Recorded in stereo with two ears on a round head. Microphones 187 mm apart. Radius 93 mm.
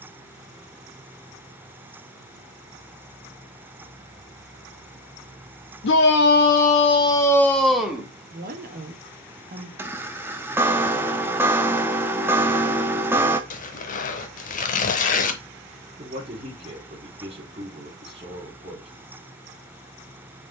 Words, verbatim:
Goal! One out. Um, what did he get for the disapproval of the soil report?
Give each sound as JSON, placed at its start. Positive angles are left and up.
{"t": 5.8, "sound": "a shout", "side_deg": 60, "distance_m": 0.8}
{"t": 8.3, "sound": "a woman speaking", "side_deg": -45, "distance_m": 1.2}
{"t": 9.8, "sound": "a chime", "side_deg": -10, "distance_m": 0.6}
{"t": 13.5, "sound": "tearing paper", "side_deg": 40, "distance_m": 0.7}
{"t": 16.0, "sound": "a man speaking", "side_deg": -25, "distance_m": 1.5}